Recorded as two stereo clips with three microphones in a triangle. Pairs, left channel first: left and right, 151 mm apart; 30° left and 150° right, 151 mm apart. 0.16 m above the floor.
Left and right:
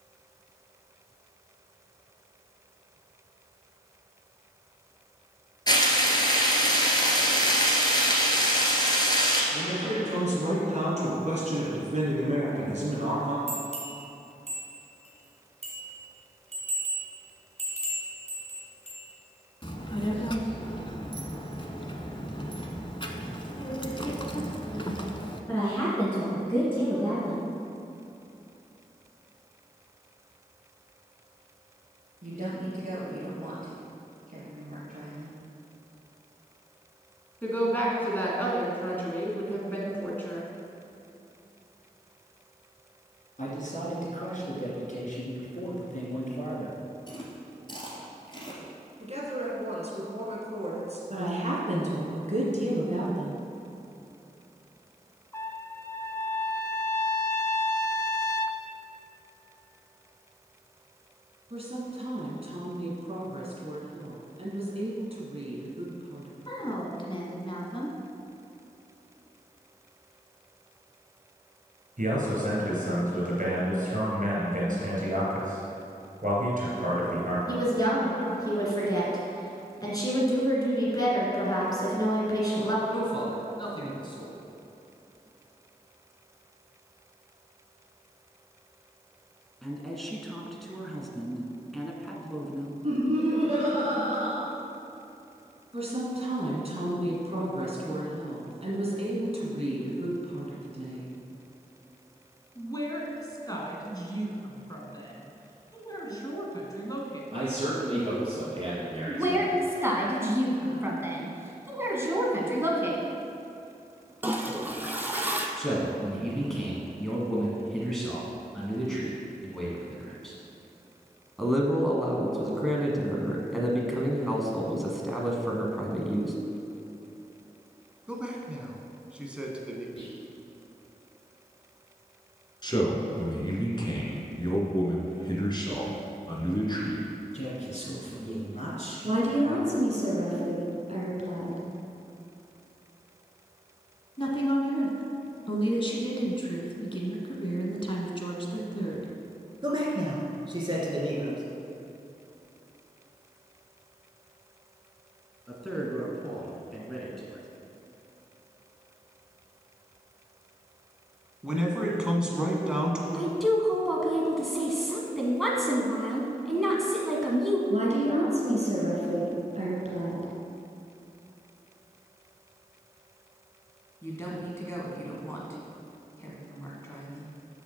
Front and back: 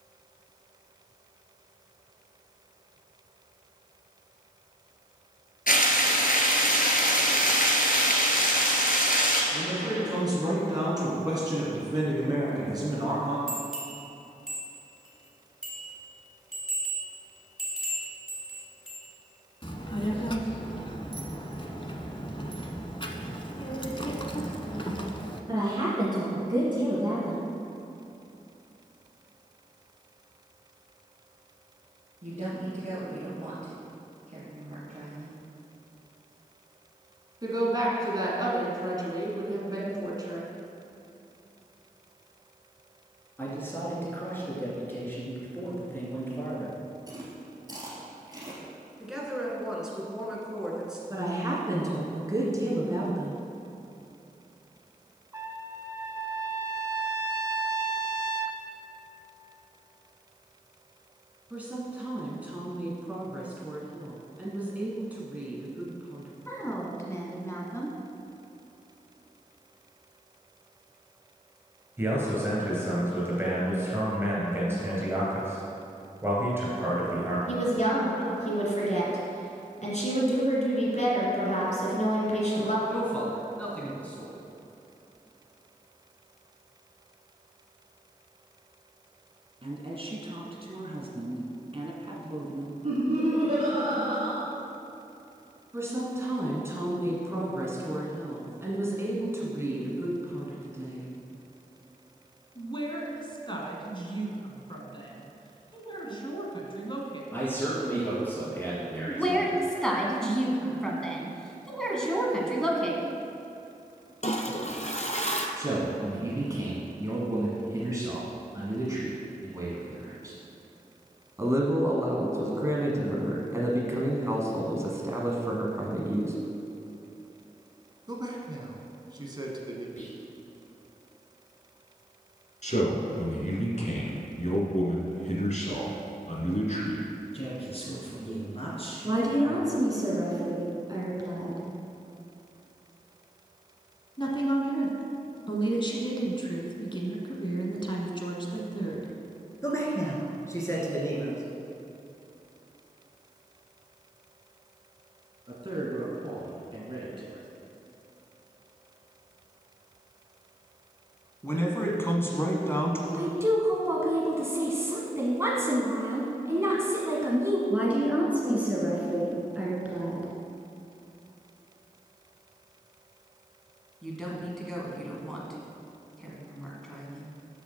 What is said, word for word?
Whenever it comes right down to a question of defending Americanism in our mind, but I have been told a good deal about them. You don't need to go if you don't want to, Karen remarked dryly. To go back to that other drudgery would have been torture. I decided to crush the deputation before the thing went farther. Together at once with more accordance. But I have been told a good deal about them. For some time, Tom made progress toward health and was able to read through the part of Oh, demanded Malcolm. He also sent his sons with a band of strong men against Antiochus, while he took part of the army. He was young, he would forget, and she would do her duty better, perhaps, if no impatient luck. No, father, nothing of the sort. And as she talked to her husband, Anna Pavlovna, for some time, Tom made progress toward health and was able to read a good part of the day. Where in the sky did you come from, then? Where's your country located? I certainly hope so, Aunt Mary. Where in the sky did you come from, then? Where's your country located? So, when evening came, the old woman hid herself under the tree and waited for the nurse. A liberal allowance was granted to her, and a becoming household was established for her private use. Go back now, she said to the niece. So, when the evening came, the old woman hid herself under the tree. Jack is so forgetting much. Why do you answer me so roughly? I replied. Nothing on earth, only that she did in truth begin her career in the time of George the Third. Go back now, she said to the neighbors. A third wrote a poem and read it to her. Whenever it comes right down to... I do hope I'll be able to say something once in a while, and not sit like a mute. Why do you ask me so roughly? I replied. You don't need to go if you don't want to, Harry remarked dryly.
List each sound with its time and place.
5.7 s frying: 30° left, 1.5 m
9.5 s a man speaking: 95° right, 2 m
13.5 s a bell: 65° right, 2.5 m
19.6 s a child speaking: 60° left, 0.8 m
25.5 s a woman speaking: 160° left, 2.5 m
32.2 s a woman speaking: 115° right, 2.5 m
37.4 s a woman speaking: 160° left, 1.8 m
43.4 s a man speaking: 105° left, 2.5 m
47.1 s chewing: 150° left, 2 m
49.0 s a woman speaking: 65° right, 1.9 m
51.1 s a woman speaking: 90° right, 2 m
55.3 s a trumpet: 155° left, 0.5 m
61.5 s a woman speaking: 75° right, 1.5 m
66.5 s a woman speaking: 85° left, 1.5 m
72.0 s a man speaking: 75° right, 3 m
77.5 s a woman speaking: 35° left, 2.5 m
82.9 s a man speaking: 105° left, 1.9 m
89.6 s a woman speaking: straight behind, 1.4 m
92.8 s laughter: 120° right, 1.8 m
95.7 s a woman speaking: 85° right, 2.0 m
102.5 s a woman speaking: 50° left, 1.4 m
107.3 s a man speaking: 45° right, 2 m
109.1 s a woman speaking: 50° right, 1.4 m
114.2 s a toilet flushing: 15° right, 0.8 m
115.6 s a man speaking: 175° left, 1.5 m
121.4 s a man speaking: straight behind, 1.2 m
128.1 s a man speaking: 165° right, 1.2 m
130.0 s whispering: 50° left, 2.5 m
132.6 s a man speaking: 40° left, 2.0 m
137.3 s a man speaking: 65° left, 2.5 m
139.0 s a woman speaking: 95° right, 1.7 m
144.2 s a woman speaking: 65° left, 1.3 m
149.6 s a man speaking: 40° right, 1.9 m
155.5 s a man speaking: 175° left, 1.5 m
161.4 s a man speaking: 15° right, 1.2 m
163.1 s a woman speaking: straight behind, 1.0 m
167.7 s a woman speaking: 70° right, 2 m
174.0 s a woman speaking: 110° left, 1.5 m